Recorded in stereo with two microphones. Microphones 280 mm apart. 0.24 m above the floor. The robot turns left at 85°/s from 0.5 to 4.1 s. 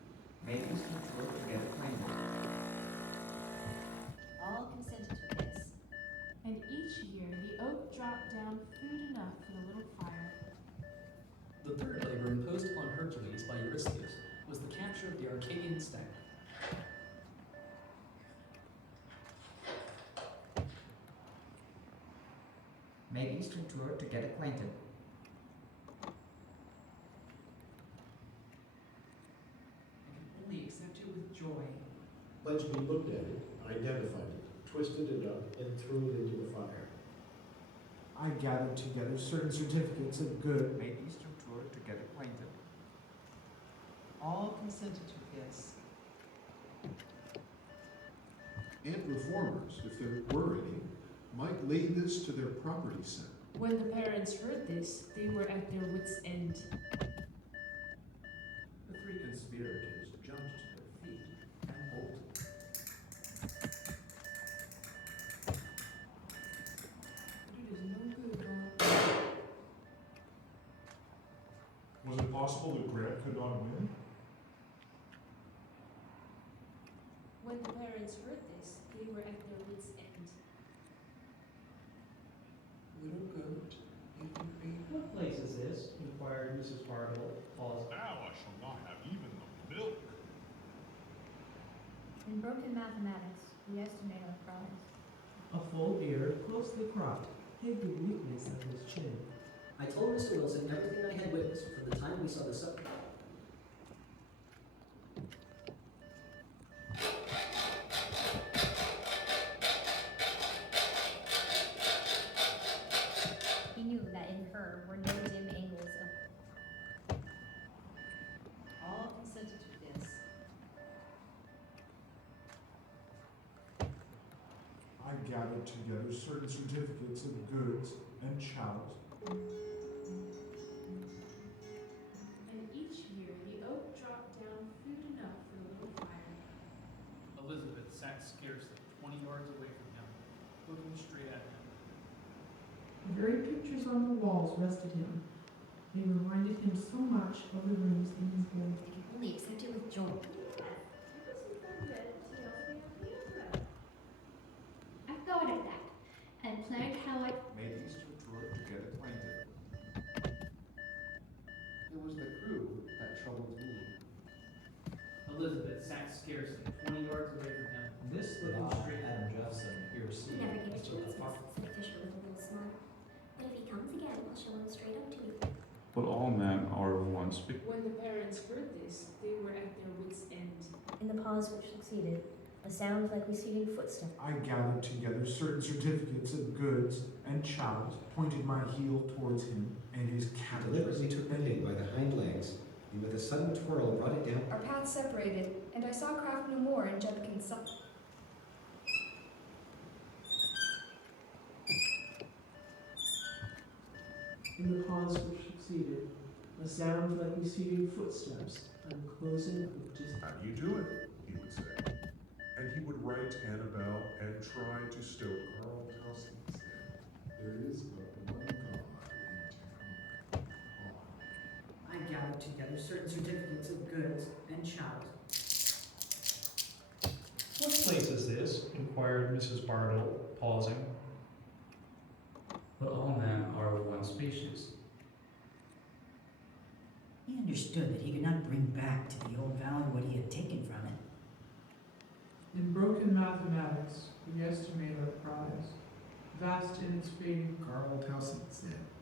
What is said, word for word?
Maintenance control to get a claim. All consented to this. And each year the oak dropped down food enough for the little fire. The third labor imposed upon Hercules by Eurystheus was the capture of the Arcadian stag. Make Eastern tour to get acquainted. I can only accept it with joy. Letchby looked at it, identified it, twisted it up, and threw it into the fire. I gathered together certain certificates of good. Made Eastern tour to get acquainted. All consented to this. And reformers, if there were any, might lay this to their property sin. When the parents heard this, they were at their wits' end. The three conspirators jumped to their feet and bolted. But it is no good, God. Was it possible that Grant could not win? When the parents heard this, they were at their wits' end. Little goat, what place is this? Inquired Missus Bartle, pausing. Now I shall not have even the milk. In broken mathematics, we estimate our prize. A full ear, closely cropped, hid the weakness of his chin. I told Mister Wilson everything I had witnessed from the time we saw the subject. Gathered together certain certificates of goods and chattels. And each year the oak dropped down food enough for the little fire. Elizabeth sat scarcely twenty yards away from him, looking straight at him. The very pictures on the walls rested him. They reminded him so much of the rooms in his board. They can only accept it with joy. Thought of that and planned how I made Eastern tour to get acquainted. It was the crew that troubled me. Elizabeth sat scarcely twenty yards away from him. This looking straight at Adam Jeffson here see. Never get a chance, said Fisher with a little smile. But if he comes again, I'll show him straight up to you. But all men are of one speak. When the parents heard this, they were at their wits' end. In the pause which succeeded, a sound like receding footsteps. I gathered together certain certificates of goods and chattels, pointed my heel towards him, and his cat deliberately took the pig by the hind legs, and with a sudden twirl brought it down. Our paths separated, and I saw Kraft no more in Judkins' son. In the pause which succeeded, a sound like receding footsteps, and closing of distance. How do you do it? He would say. And he would write Annabelle and try to stoke Carl Towson said, there is but one God in town. I gathered together certain certificates of goods and chattels. What place is this? Inquired Missus Bartle, pausing. But all men are of one species. He understood that he could not bring back to the old valley what he had taken from it. In broken mathematics, we estimate our prize. Vast in its fading, Carl Towson said,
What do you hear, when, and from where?
0.4 s a man speaking: 45° left, 2 m; by 2.2 s 100° right, 2 m
4.4 s a woman speaking: 5° left (ahead or behind), 1.4 m
6.4 s a woman speaking: 15° left (ahead or behind), 1.2 m
11.6 s a man speaking: 20° right (ahead or behind), 1.1 m
16.1 s tearing paper: 45° left (ahead or behind), 1.8 m
23.1 s a man speaking: 45° right (ahead or behind), 1.3 m
30.1 s a woman speaking: 45° left (ahead or behind), 2.5 m
32.4 s a man speaking: 15° left (ahead or behind), 3 m
38.1 s a man speaking: 15° left (ahead or behind), 1.5 m
40.7 s a man speaking: 10° left (ahead or behind), 1.2 m
44.2 s a woman speaking: centre (ahead or behind), 1.1 m
48.8 s a man speaking: 25° left (ahead or behind), 1.8 m
53.6 s a woman speaking: 25° left (ahead or behind), 1.1 m
58.9 s a man speaking: 5° left (ahead or behind), 3 m
62.4 s cutlery clinking: 60° left (ahead or behind), 2.5 m
67.5 s a woman speaking: 40° left (ahead or behind), 1.2 m
68.8 s a gunshot: 50° left (ahead or behind), 0.9 m
72.0 s a man speaking: 25° left (ahead or behind), 1.8 m
77.4 s a woman speaking: 15° left (ahead or behind), 1.3 m
83.0 s a woman speaking: 30° right (ahead or behind), 1.2 m
84.9 s a man speaking: 20° left (ahead or behind), 2 m
87.9 s a man speaking: centre (ahead or behind), 1.0 m
92.2 s a woman speaking: 10° right (ahead or behind), 0.9 m
95.5 s a woman speaking: 45° right (ahead or behind), 1.4 m
99.8 s a man speaking: 50° left (ahead or behind), 2.5 m
102.8 s a pop: 60° left (ahead or behind), 1.2 m
106.9 s an alarm clock: 45° left (ahead or behind), 1.5 m
113.8 s a woman speaking: 5° right (ahead or behind), 0.9 m
115.1 s a gunshot: 50° left (ahead or behind), 0.5 m
118.8 s a woman speaking: 20° left (ahead or behind), 3 m
125.0 s a man speaking: 25° left (ahead or behind), 1.8 m
129.2 s a guitar: 20° left (ahead or behind), 3.5 m
132.5 s a woman speaking: 45° left (ahead or behind), 1.5 m
137.4 s a man speaking: 15° right (ahead or behind), 1.3 m
143.0 s a woman speaking: 60° left (ahead or behind), 2 m
148.9 s a woman speaking: 45° left (ahead or behind), 1.4 m
150.2 s a woman speaking: 20° left (ahead or behind), 2.5 m
155.1 s a woman speaking: 30° left (ahead or behind), 3 m
157.5 s a man speaking: 15° right (ahead or behind), 1.8 m
161.9 s a man speaking: 20° right (ahead or behind), 1.2 m
165.3 s a man speaking: 15° left (ahead or behind), 2 m
168.0 s a man speaking: 55° left (ahead or behind), 2 m
170.3 s a woman speaking: 50° left (ahead or behind), 1.6 m
175.9 s a man speaking: 5° left (ahead or behind), 1.1 m
177.6 s a woman speaking: 20° left (ahead or behind), 3 m
181.0 s a woman speaking: 10° left (ahead or behind), 1.0 m
184.2 s a man speaking: 5° left (ahead or behind), 1.6 m
190.5 s a man speaking: 55° left (ahead or behind), 2.0 m
194.5 s a woman speaking: 20° left (ahead or behind), 1.2 m
197.7 s a squeak: 65° left (ahead or behind), 0.6 m
204.6 s a woman speaking: 15° right (ahead or behind), 2 m
210.2 s a man speaking: 10° right (ahead or behind), 0.9 m
215.5 s a man speaking: 55° left (ahead or behind), 2.5 m
221.8 s a man speaking: 60° left (ahead or behind), 2.5 m
225.3 s crumpling: 30° left (ahead or behind), 0.5 m
227.6 s a man speaking: 35° right (ahead or behind), 1.2 m
232.8 s a man speaking: 65° left (ahead or behind), 3 m
237.3 s a man speaking: 30° left (ahead or behind), 1.5 m
242.5 s a woman speaking: 50° left (ahead or behind), 1.5 m
247.6 s a man speaking: 55° left (ahead or behind), 2 m